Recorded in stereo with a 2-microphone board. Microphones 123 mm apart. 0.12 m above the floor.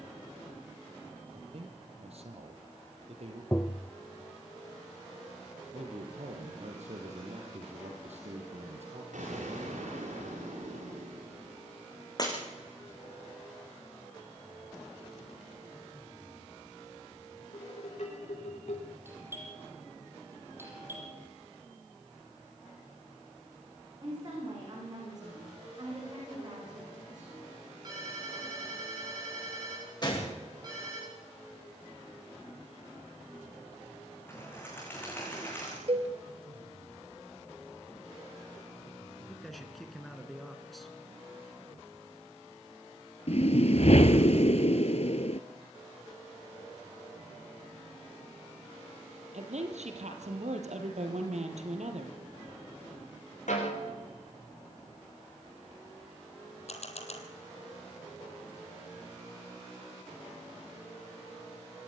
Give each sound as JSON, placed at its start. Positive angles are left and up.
{"t": 1.3, "sound": "a man speaking", "side_deg": -60, "distance_m": 2.5}
{"t": 3.5, "sound": "tapping", "side_deg": 15, "distance_m": 0.9}
{"t": 5.7, "sound": "a man speaking", "side_deg": -65, "distance_m": 3.5}
{"t": 9.1, "sound": "an explosion", "side_deg": -75, "distance_m": 9.0}
{"t": 12.2, "sound": "breaking glass", "side_deg": 30, "distance_m": 5.0}
{"t": 17.5, "sound": "dishes clattering", "side_deg": 60, "distance_m": 6.5}
{"t": 19.1, "sound": "a doorbell", "side_deg": -20, "distance_m": 5.5}
{"t": 24.0, "sound": "a woman speaking", "side_deg": -35, "distance_m": 8.0}
{"t": 27.8, "sound": "a ringtone", "side_deg": -35, "distance_m": 8.5}
{"t": 30.0, "sound": "a gunshot", "side_deg": 35, "distance_m": 7.0}
{"t": 34.3, "sound": "a bird", "side_deg": 15, "distance_m": 6.0}
{"t": 35.9, "sound": "a cowbell", "side_deg": -50, "distance_m": 2.5}
{"t": 39.3, "sound": "a man speaking", "side_deg": 0, "distance_m": 1.8}
{"t": 43.3, "sound": "a whoosh", "side_deg": 60, "distance_m": 0.9}
{"t": 49.3, "sound": "a woman speaking", "side_deg": -65, "distance_m": 3.0}
{"t": 53.5, "sound": "a snare drum", "side_deg": 80, "distance_m": 7.0}
{"t": 56.7, "sound": "a camera shutter", "side_deg": 60, "distance_m": 2.0}